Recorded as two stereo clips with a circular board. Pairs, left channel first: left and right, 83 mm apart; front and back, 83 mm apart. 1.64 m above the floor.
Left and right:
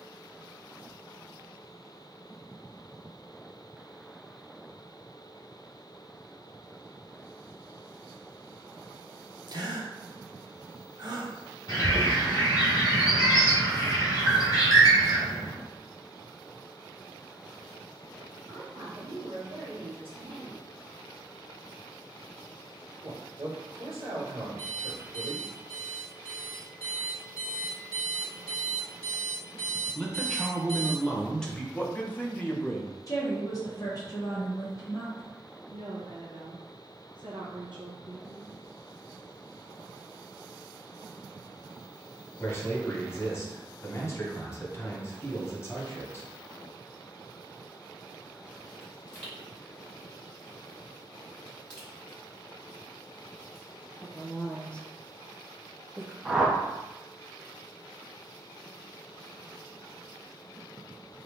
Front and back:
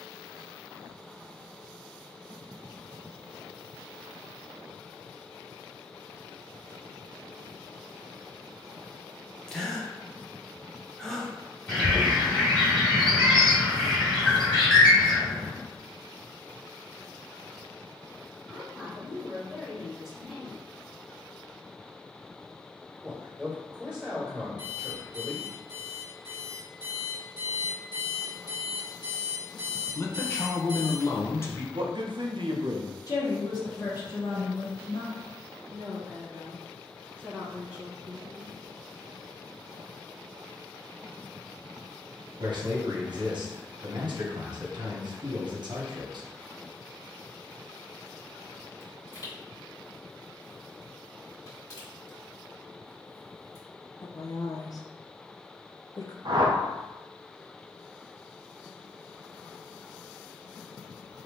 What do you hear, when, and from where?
9.5 s a gasp: 85° right, 0.7 m
11.7 s a bird: 75° left, 1.9 m
18.5 s a woman speaking: 95° right, 1.8 m
23.0 s a man speaking: 95° right, 1.5 m
24.6 s an alarm clock: 15° left, 1.6 m
29.9 s a man speaking: 15° left, 0.6 m
31.7 s a man speaking: 160° left, 0.5 m
33.1 s a woman speaking: 40° left, 0.9 m
35.7 s a woman speaking: 110° right, 1.0 m
42.4 s a man speaking: 150° left, 0.9 m
48.8 s a pop: 15° left, 1.9 m
54.0 s a woman speaking: 15° left, 0.5 m
56.2 s a whoosh: 170° right, 0.6 m